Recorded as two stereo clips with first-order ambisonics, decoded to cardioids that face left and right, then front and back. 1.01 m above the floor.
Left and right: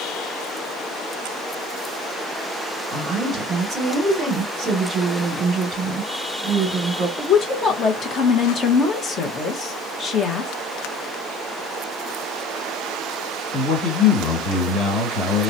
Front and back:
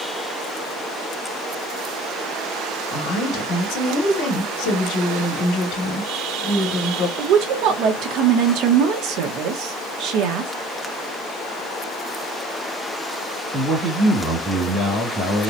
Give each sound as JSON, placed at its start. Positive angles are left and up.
{"t": 2.9, "sound": "a woman speaking", "azimuth_deg": -30, "distance_m": 2.0}
{"t": 7.2, "sound": "a woman speaking", "azimuth_deg": 155, "distance_m": 0.8}
{"t": 13.5, "sound": "a man speaking", "azimuth_deg": 125, "distance_m": 1.9}